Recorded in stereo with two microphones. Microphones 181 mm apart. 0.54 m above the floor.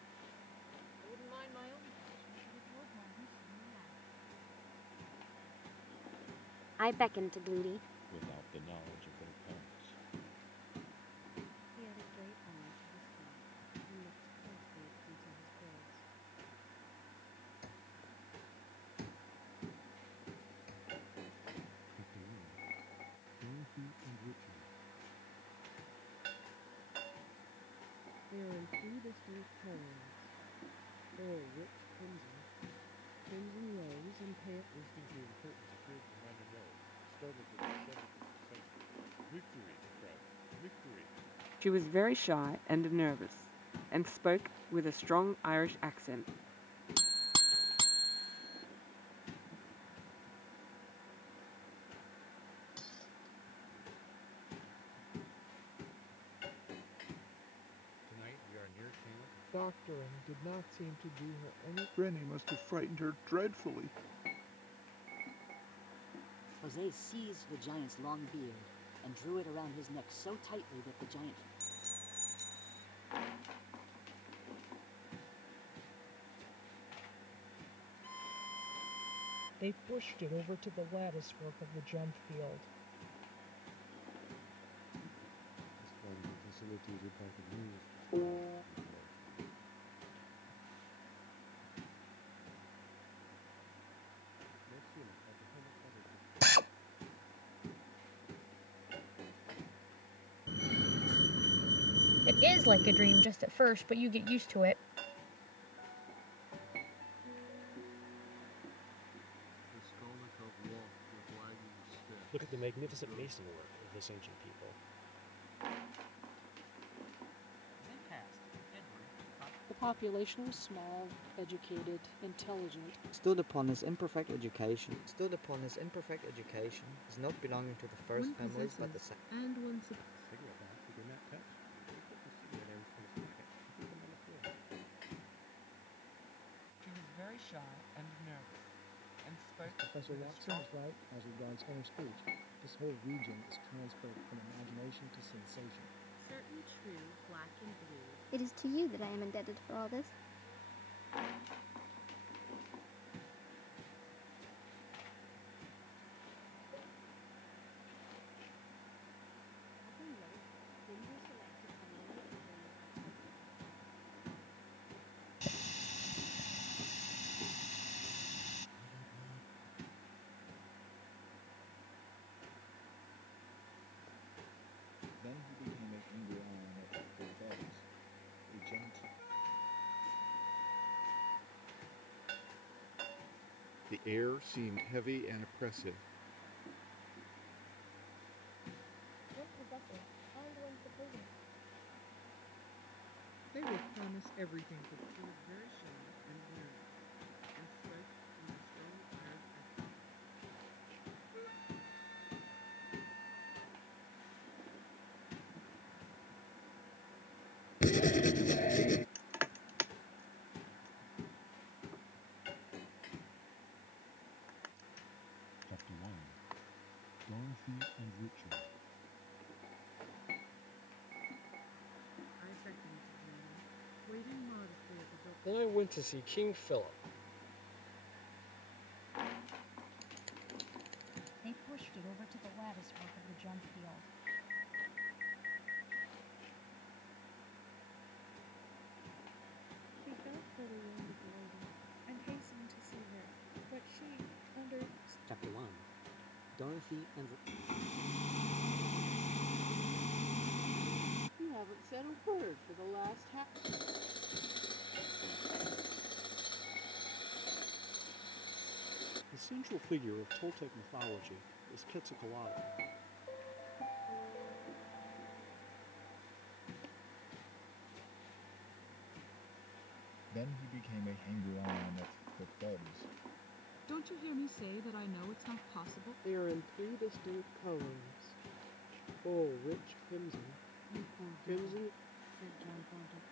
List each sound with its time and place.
1.0 s a woman speaking: 5° right (ahead or behind); by 4.0 s 10° right (ahead or behind)
6.8 s a woman speaking: 10° right (ahead or behind)
8.1 s a man speaking: 40° left (ahead or behind)
11.8 s a woman speaking: centre (ahead or behind)
17.6 s an alarm clock: 60° right (ahead or behind)
21.9 s a man speaking: 65° right (ahead or behind)
28.3 s a woman speaking: 65° right (ahead or behind)
34.7 s a man speaking: centre (ahead or behind)
41.6 s a woman speaking: 10° right (ahead or behind)
47.0 s a buzzer: 30° right (ahead or behind)
52.8 s dishes clattering: 5° left (ahead or behind)
58.1 s a man speaking: 60° left (ahead or behind)
59.5 s a woman speaking: 50° left (ahead or behind)
62.0 s a man speaking: 15° right (ahead or behind)
66.6 s a man speaking: 25° left (ahead or behind)
71.6 s a bicycle bell: 20° right (ahead or behind)
78.0 s a violin: 10° left (ahead or behind)
79.6 s a woman speaking: 50° right (ahead or behind)
85.8 s a man speaking: 55° left (ahead or behind)
88.1 s a piano: 45° left (ahead or behind)
94.7 s a man speaking: 80° right
96.4 s a drill: 75° right (ahead or behind)
100.5 s a fire alarm: 80° right
102.3 s a woman speaking: 60° right (ahead or behind)
105.8 s a piano: 75° right (ahead or behind)
109.7 s a man speaking: 25° right (ahead or behind)
112.3 s a man speaking: 40° right (ahead or behind)
117.8 s a man speaking: centre (ahead or behind)
119.7 s a woman speaking: 30° left (ahead or behind)
123.1 s a man speaking: 35° right (ahead or behind)
125.1 s a man speaking: 60° right (ahead or behind)
128.2 s a woman speaking: 80° left
130.2 s a man speaking: 55° right (ahead or behind)
136.8 s a woman speaking: 5° right (ahead or behind)
139.6 s a man speaking: 70° right (ahead or behind)
146.2 s a woman speaking: 10° right (ahead or behind)
148.3 s a woman speaking: 15° left (ahead or behind)
150.4 s a flute: 80° left
156.7 s a cowbell: 45° right (ahead or behind)
159.8 s a woman speaking: 10° left (ahead or behind)
165.4 s a running tap: 45° left (ahead or behind)
168.8 s a phone buzzing: 35° left (ahead or behind)
175.2 s a man speaking: 75° right (ahead or behind)
179.2 s a flute: 65° left (ahead or behind)
183.9 s a man speaking: 50° right (ahead or behind)
189.3 s a woman speaking: 25° left (ahead or behind)
193.5 s a woman speaking: 70° left (ahead or behind)
195.1 s a woman speaking: 80° right
201.3 s a flute: 65° left (ahead or behind)
207.8 s writing: 45° left (ahead or behind)
209.2 s crushing: 10° right (ahead or behind)
215.7 s a man speaking: 45° left (ahead or behind)
222.4 s a woman speaking: 75° left (ahead or behind)
225.4 s a man speaking: 50° left (ahead or behind)
230.0 s a finger snap: 30° right (ahead or behind)
231.4 s a woman speaking: 5° right (ahead or behind)
234.3 s an alarm: 60° left (ahead or behind)
240.1 s a woman speaking: 60° right (ahead or behind)
245.3 s a man speaking: 30° right (ahead or behind)
247.5 s a hair dryer: 40° left (ahead or behind)
251.4 s a woman speaking: 35° right (ahead or behind)
253.6 s hammering: 25° left (ahead or behind)
259.3 s a man speaking: 40° right (ahead or behind)
262.4 s a piano: 40° left (ahead or behind)
266.8 s tapping: 35° right (ahead or behind)
270.3 s a man speaking: 55° left (ahead or behind)
273.9 s a woman speaking: 25° left (ahead or behind)
276.2 s a woman speaking: 50° left (ahead or behind)
280.9 s a woman speaking: 10° right (ahead or behind)